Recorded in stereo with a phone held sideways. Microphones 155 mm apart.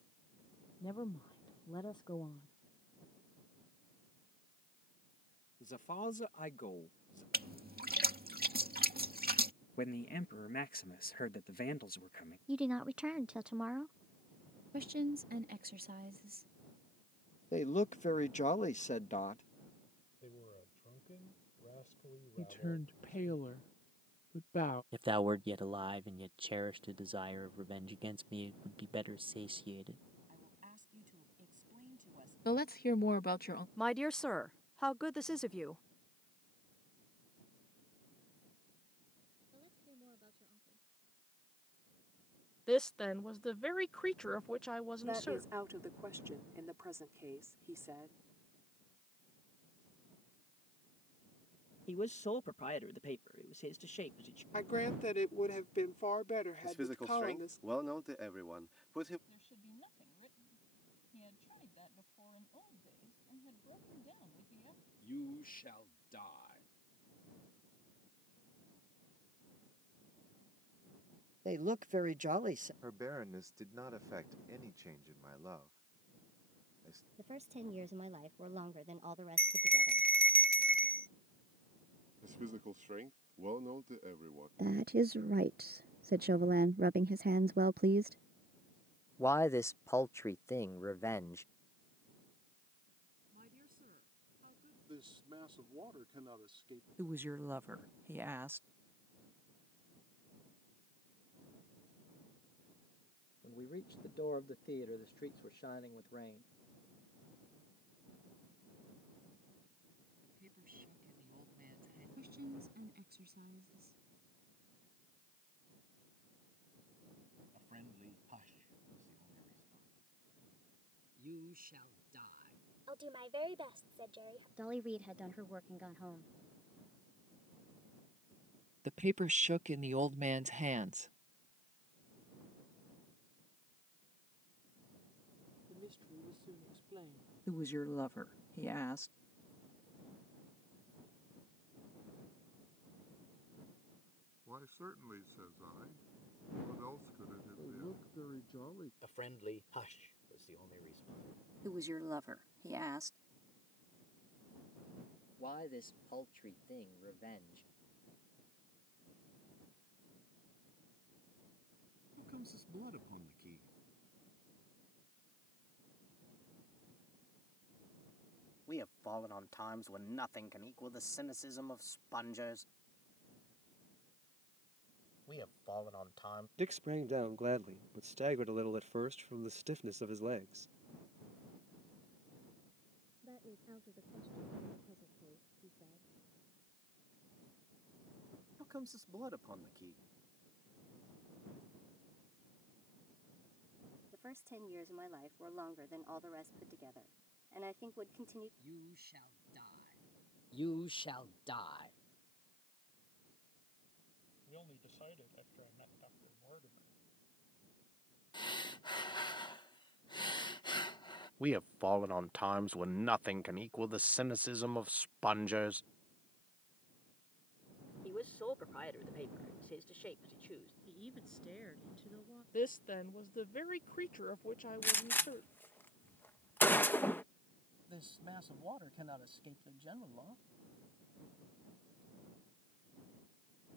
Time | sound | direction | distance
0.8 | a woman speaking | 25° left (ahead or behind) | ?
5.6 | a man speaking | 55° left (ahead or behind) | ?
7.3 | a splash | 75° right (ahead or behind) | ?
9.8 | a man speaking | 70° left (ahead or behind) | ?
12.5 | a woman speaking | 5° right (ahead or behind) | ?
14.7 | a woman speaking | 70° right (ahead or behind) | ?
17.5 | a man speaking | 50° left (ahead or behind) | ?
20.2 | a man speaking | 55° left (ahead or behind) | ?
22.4 | a woman speaking | 55° left (ahead or behind) | ?
24.9 | a man speaking | 35° right (ahead or behind) | ?
30.3 | a woman speaking | 55° right (ahead or behind) | ?
32.5 | a woman speaking | 75° left (ahead or behind) | ?
33.8 | a woman speaking | 5° left (ahead or behind) | ?
39.5 | a woman speaking | 30° right (ahead or behind) | ?
42.7 | a woman speaking | 5° left (ahead or behind) | ?
45.0 | a woman speaking | 20° right (ahead or behind) | ?
51.9 | a man speaking | 45° left (ahead or behind) | ?
54.5 | a woman speaking | 50° left (ahead or behind) | ?
56.6 | a man speaking | centre (ahead or behind) | ?
59.3 | a woman speaking | 45° left (ahead or behind) | ?
65.0 | a man speaking | 65° left (ahead or behind) | ?
71.5 | a man speaking | 55° right (ahead or behind) | ?
72.8 | a man speaking | 20° right (ahead or behind) | ?
77.2 | a woman speaking | 45° right (ahead or behind) | ?
79.4 | a bell | 80° right | ?
82.2 | a man speaking | 50° right (ahead or behind) | ?
84.6 | a woman speaking | 80° right | ?
89.2 | a man speaking | 15° left (ahead or behind) | ?
93.3 | a woman speaking | 65° right (ahead or behind) | ?
94.9 | a man speaking | 30° right (ahead or behind) | ?
97.0 | a woman speaking | 15° right (ahead or behind) | ?
103.4 | a man speaking | 85° left | ?
110.2 | a woman speaking | 65° right (ahead or behind) | ?
112.2 | a woman speaking | 85° right | ?
117.5 | a man speaking | 55° right (ahead or behind) | ?
121.2 | a man speaking | 65° right (ahead or behind) | ?
122.9 | a woman speaking | 35° right (ahead or behind) | ?
124.6 | a woman speaking | 5° right (ahead or behind) | ?
128.8 | a woman speaking | 50° right (ahead or behind) | ?
135.7 | a woman speaking | 35° right (ahead or behind) | ?
137.5 | a woman speaking | 20° left (ahead or behind) | ?
144.5 | a man speaking | 15° right (ahead or behind) | ?
147.6 | a man speaking | 30° left (ahead or behind) | ?
149.0 | a man speaking | 50° left (ahead or behind) | ?
151.6 | a woman speaking | 20° right (ahead or behind) | ?
155.4 | a man speaking | 60° left (ahead or behind) | ?
162.2 | a man speaking | 80° right | ?
168.7 | a man speaking | 20° left (ahead or behind) | ?
175.3 | a man speaking | 30° left (ahead or behind) | ?
176.6 | a man speaking | 45° right (ahead or behind) | ?
183.2 | a woman speaking | 25° right (ahead or behind) | ?
188.6 | a man speaking | 20° right (ahead or behind) | ?
194.1 | a woman speaking | 15° right (ahead or behind) | ?
198.6 | a man speaking | 85° right | ?
200.5 | a man speaking | 30° left (ahead or behind) | ?
204.5 | a man speaking | 50° left (ahead or behind) | ?
208.3 | breathing | 30° left (ahead or behind) | ?
211.4 | a man speaking | 10° right (ahead or behind) | ?
218.0 | a man speaking | 10° left (ahead or behind) | ?
220.8 | a woman speaking | 5° left (ahead or behind) | ?
222.5 | a woman speaking | 60° left (ahead or behind) | ?
224.8 | a gunshot | 15° left (ahead or behind) | ?
227.9 | a man speaking | 35° right (ahead or behind) | ?